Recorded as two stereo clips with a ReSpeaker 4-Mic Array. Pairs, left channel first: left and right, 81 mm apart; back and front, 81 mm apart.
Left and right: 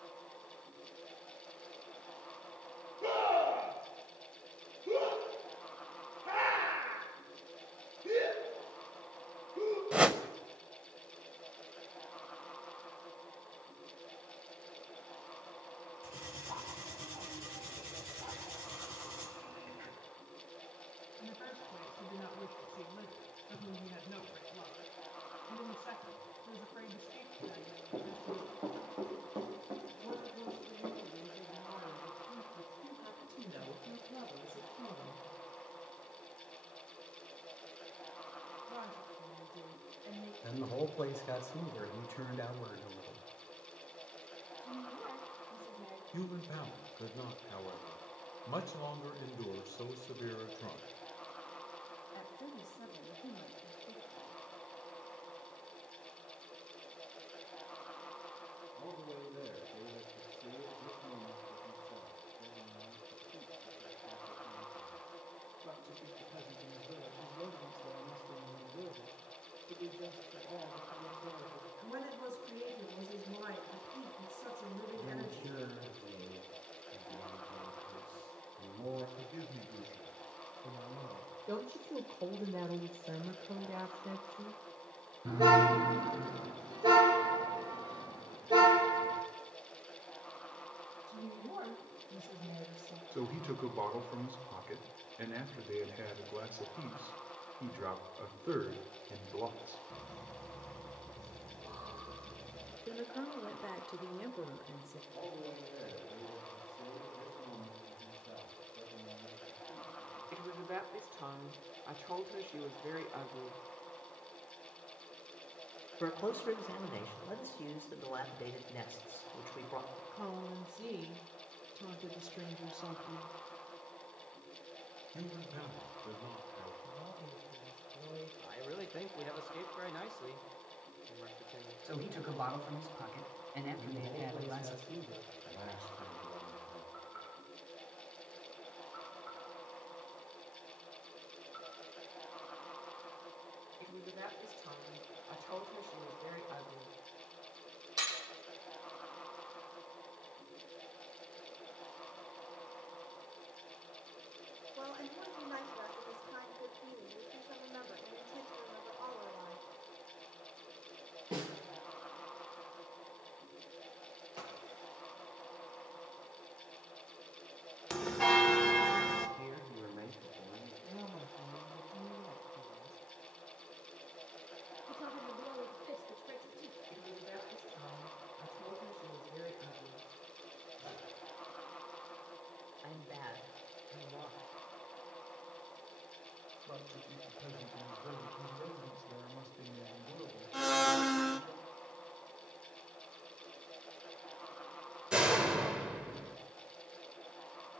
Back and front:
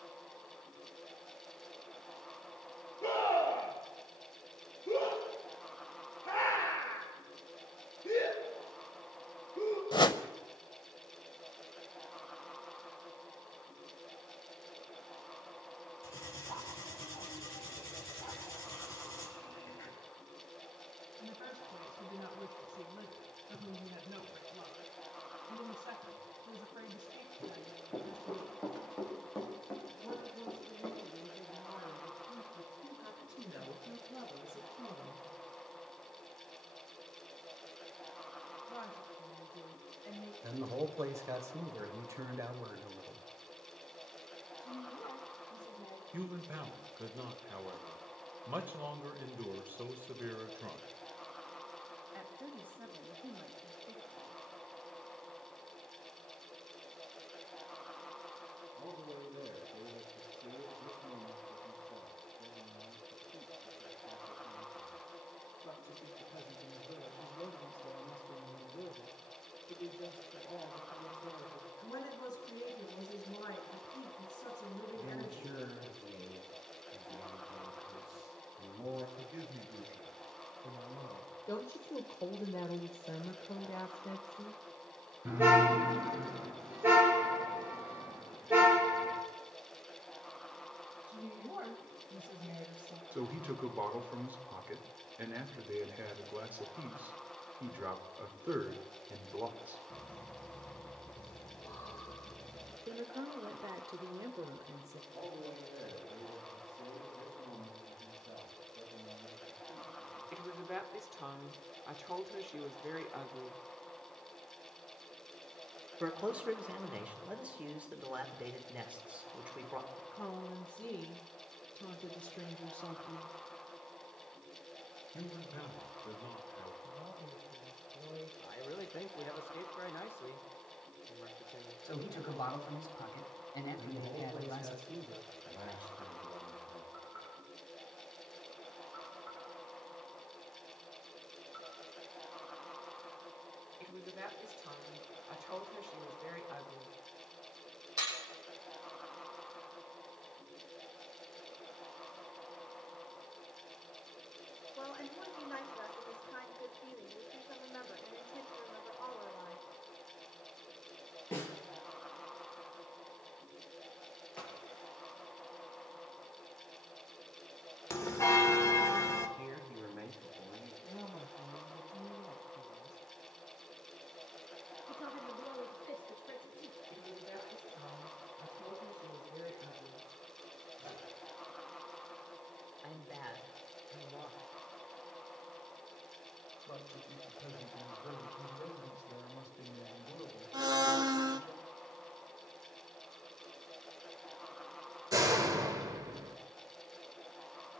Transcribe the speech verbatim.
In the first place, he did not wish to see Elizabeth, for whom he had no great love, and in the second, he was afraid to speak to that young person. What it was to Rosalie's admiring the truth which you have to know of your brother is as follows. Rise up from your zoo, and make... Then the whole place got smoother, and you turned outward a little. To New York, Missus Meg. Human power could not, however, much longer endure so severe a trial. At thirty-seven, he might be fifty. All the way there, David had saved this moment for himself, thereby not to keep with their profit monopoly. But to keep the peasant in his village, his residence there must remain endurable, to be just for all the public charity. And when it was created, was his mind replete with such a living and energy? Assuredly, said the young Bellicose. And more... Forgive me, Grushin, for my love. Don't you feel cold in that old summer coat? Asked Betsy. To New York, Missus Meredith said. So he took a bottle from his pocket, and after they had had a glass apiece, he dropped a third in Blotz. Then the colonel went back to the emperor and said, all the way there, David had saved this moment for himself, thereby not to keep with the... It was about this time I told her she was very ugly. For a closer examination, let us use the dilapidated nests which we brought from... Call and see, taunted the stranger softly. Human power could not, however. Obviously destroyed. I really think we have escaped very nicely, remarked the king. So he took a bottle from his pocket, and after and they had had a glass of smoother, lashed him along the park. It was about this time I told her she was very ugly. Well, and who has been nice to us in this kind, good feeling, which we shall remember and intend to remember all our lives? Here he remained for four years. Now, my friend, what do you want? He asked. He taught him the blow with the fist which breaks the teeth. It was about this time I told her she was very ugly. I am bad. I am rough. But to keep the peasant in his village, his residence there must be made endurable.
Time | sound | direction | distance
3.0 | a scream | 125° right | 7.5 m
9.9 | a whoosh | 165° right | 0.8 m
16.0 | cutlery clinking | 130° right | 5 m
21.2 | a woman speaking | 25° left | 3 m
27.4 | running footsteps | 85° right | 7.5 m
29.9 | a woman speaking | 90° right | 6.5 m
32.8 | a woman speaking | 80° right | 5.5 m
38.7 | a woman speaking | 110° right | 2.5 m
40.4 | a man speaking | 40° left | 1.6 m
44.6 | a woman speaking | 160° right | 1.8 m
46.1 | a man speaking | 60° left | 1.5 m
52.1 | a woman speaking | 65° left | 2.0 m
58.8 | a man speaking | 35° right | 5 m
65.6 | a man speaking | 120° right | 7.5 m
71.8 | a woman speaking | 140° right | 4.5 m
75.0 | a man speaking | 80° right | 3 m
79.2 | a man speaking | 60° right | 6.5 m
81.5 | a woman speaking | 140° right | 1.2 m
85.2 | a car horn | 65° right | 3 m
91.1 | a woman speaking | 70° right | 2.5 m
93.1 | a man speaking | 45° right | 1.5 m
99.9 | laughter | 125° right | 1.9 m
102.9 | a woman speaking | 5° right | 1.1 m
105.1 | a man speaking | 40° right | 9.5 m
110.3 | a woman speaking | 85° right | 1.1 m
116.0 | a man speaking | 60° left | 1.6 m
120.1 | a woman speaking | 145° right | 1.2 m
125.1 | a man speaking | 130° right | 1.9 m
126.8 | a man speaking | 60° right | 8 m
128.4 | a man speaking | 170° left | 1.0 m
131.8 | a man speaking | 155° right | 2 m
133.8 | a man speaking | 60° right | 5 m
135.3 | a man speaking | 65° right | 8 m
136.9 | knocking | 30° right | 10 m
143.8 | a woman speaking | 80° right | 2.5 m
148.0 | breaking glass | 50° right | 9 m
154.8 | a woman speaking | 110° right | 1.5 m
161.3 | a snare drum | 120° right | 5.5 m
164.4 | a crack | 105° right | 8.5 m
167.9 | a bell | 170° left | 1.1 m
169.4 | a man speaking | 85° right | 3.5 m
170.8 | a woman speaking | 140° right | 6.5 m
174.9 | a woman speaking | 115° right | 6.5 m
176.9 | a woman speaking | 25° right | 7.5 m
180.8 | a microwave | 70° right | 8 m
182.8 | a man speaking | 75° right | 1.1 m
186.7 | a man speaking | 135° right | 2 m
190.5 | a blender | 5° right | 0.8 m
195.1 | a door slam | 15° right | 1.3 m